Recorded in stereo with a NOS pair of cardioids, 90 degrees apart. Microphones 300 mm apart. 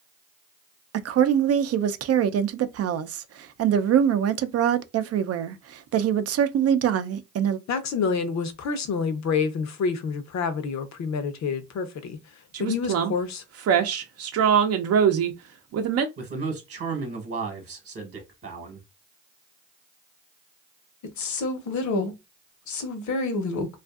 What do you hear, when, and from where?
0.9 s a woman speaking: 55° right, 0.5 m
7.7 s a woman speaking: 65° left, 0.7 m
12.5 s a woman speaking: 55° right, 0.6 m
16.2 s a man speaking: 40° right, 1.0 m
21.0 s a woman speaking: 70° left, 0.9 m